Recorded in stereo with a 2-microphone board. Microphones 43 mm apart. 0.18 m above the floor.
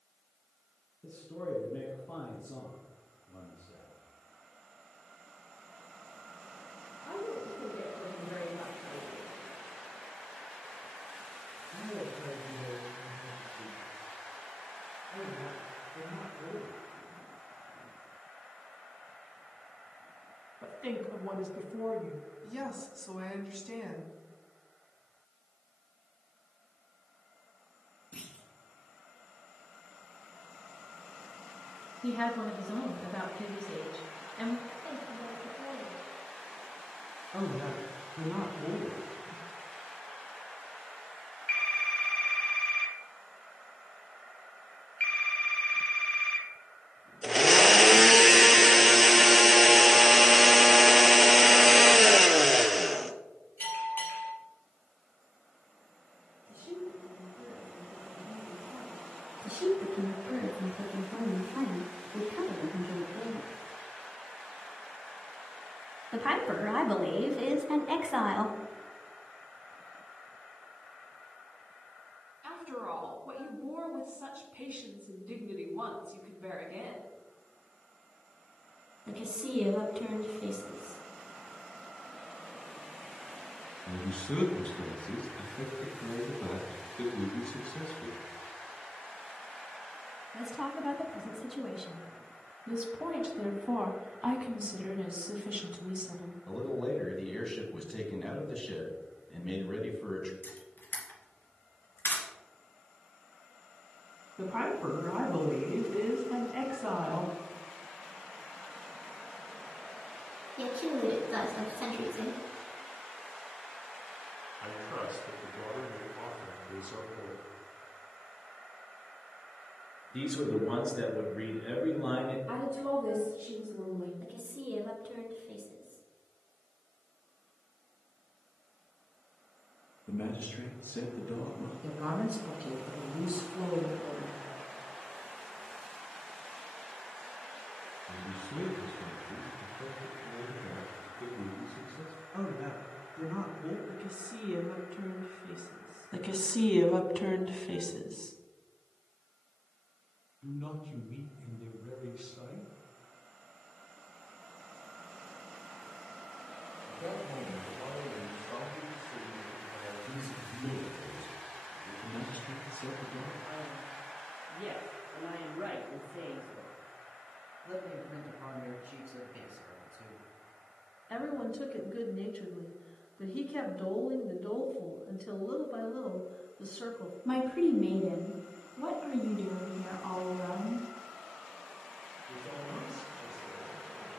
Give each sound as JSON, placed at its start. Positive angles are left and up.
{"t": 1.0, "sound": "a man speaking", "side_deg": 40, "distance_m": 2.0}
{"t": 7.0, "sound": "a woman speaking", "side_deg": 65, "distance_m": 3.5}
{"t": 11.7, "sound": "a man speaking", "side_deg": 45, "distance_m": 2.5}
{"t": 15.1, "sound": "a woman speaking", "side_deg": -60, "distance_m": 4.0}
{"t": 20.6, "sound": "a woman speaking", "side_deg": -35, "distance_m": 1.4}
{"t": 22.4, "sound": "a woman speaking", "side_deg": 10, "distance_m": 1.5}
{"t": 28.1, "sound": "a clunk", "side_deg": 35, "distance_m": 1.4}
{"t": 32.0, "sound": "a woman speaking", "side_deg": 20, "distance_m": 1.7}
{"t": 34.7, "sound": "a woman speaking", "side_deg": 65, "distance_m": 3.0}
{"t": 37.3, "sound": "a woman speaking", "side_deg": -25, "distance_m": 1.1}
{"t": 41.5, "sound": "a phone ringing", "side_deg": 25, "distance_m": 1.7}
{"t": 47.2, "sound": "a blender", "side_deg": 5, "distance_m": 0.7}
{"t": 53.6, "sound": "a bell", "side_deg": 55, "distance_m": 3.0}
{"t": 56.5, "sound": "a woman speaking", "side_deg": -75, "distance_m": 4.5}
{"t": 59.4, "sound": "a woman speaking", "side_deg": -40, "distance_m": 3.5}
{"t": 66.1, "sound": "a woman speaking", "side_deg": -20, "distance_m": 1.2}
{"t": 72.4, "sound": "a woman speaking", "side_deg": -45, "distance_m": 2.0}
{"t": 79.1, "sound": "a woman speaking", "side_deg": -25, "distance_m": 2.0}
{"t": 83.9, "sound": "a man speaking", "side_deg": 30, "distance_m": 1.6}
{"t": 90.3, "sound": "a woman speaking", "side_deg": -10, "distance_m": 1.0}
{"t": 92.7, "sound": "a woman speaking", "side_deg": -30, "distance_m": 1.6}
{"t": 96.5, "sound": "a man speaking", "side_deg": 15, "distance_m": 1.7}
{"t": 100.4, "sound": "a camera shutter", "side_deg": 60, "distance_m": 2.5}
{"t": 104.4, "sound": "a woman speaking", "side_deg": -30, "distance_m": 1.4}
{"t": 110.6, "sound": "a woman speaking", "side_deg": -50, "distance_m": 2.0}
{"t": 114.6, "sound": "a man speaking", "side_deg": -45, "distance_m": 2.0}
{"t": 120.1, "sound": "a man speaking", "side_deg": 15, "distance_m": 2.5}
{"t": 122.5, "sound": "a woman speaking", "side_deg": -70, "distance_m": 5.0}
{"t": 124.2, "sound": "a woman speaking", "side_deg": -55, "distance_m": 2.5}
{"t": 130.1, "sound": "a man speaking", "side_deg": 65, "distance_m": 2.5}
{"t": 131.8, "sound": "a woman speaking", "side_deg": -40, "distance_m": 2.0}
{"t": 138.1, "sound": "a man speaking", "side_deg": 35, "distance_m": 1.9}
{"t": 142.3, "sound": "a woman speaking", "side_deg": -25, "distance_m": 2.0}
{"t": 143.9, "sound": "a woman speaking", "side_deg": -35, "distance_m": 1.8}
{"t": 146.1, "sound": "a woman speaking", "side_deg": 20, "distance_m": 1.0}
{"t": 150.4, "sound": "a man speaking", "side_deg": -25, "distance_m": 2.0}
{"t": 156.9, "sound": "a man speaking", "side_deg": 50, "distance_m": 4.5}
{"t": 160.0, "sound": "a man speaking", "side_deg": -65, "distance_m": 3.0}
{"t": 162.0, "sound": "a man speaking", "side_deg": 45, "distance_m": 1.9}
{"t": 163.4, "sound": "a man speaking", "side_deg": -45, "distance_m": 5.0}
{"t": 167.7, "sound": "a man speaking", "side_deg": -50, "distance_m": 2.5}
{"t": 171.1, "sound": "a woman speaking", "side_deg": 35, "distance_m": 1.4}
{"t": 177.2, "sound": "a woman speaking", "side_deg": 0, "distance_m": 1.7}
{"t": 182.3, "sound": "a man speaking", "side_deg": -10, "distance_m": 4.0}